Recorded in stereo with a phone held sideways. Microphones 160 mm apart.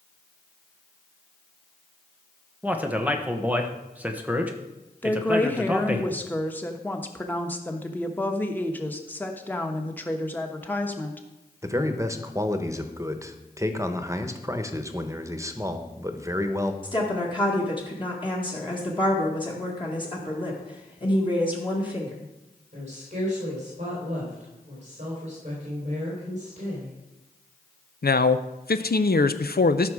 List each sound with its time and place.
2.6 s a man speaking: 10° right (ahead or behind), 1.2 m
5.0 s a woman speaking: 10° left (ahead or behind), 1.1 m
11.6 s a man speaking: 20° right (ahead or behind), 1.0 m
16.8 s a woman speaking: 30° left (ahead or behind), 1.7 m
22.7 s a woman speaking: 45° right (ahead or behind), 4 m
28.0 s a man speaking: 75° left (ahead or behind), 0.6 m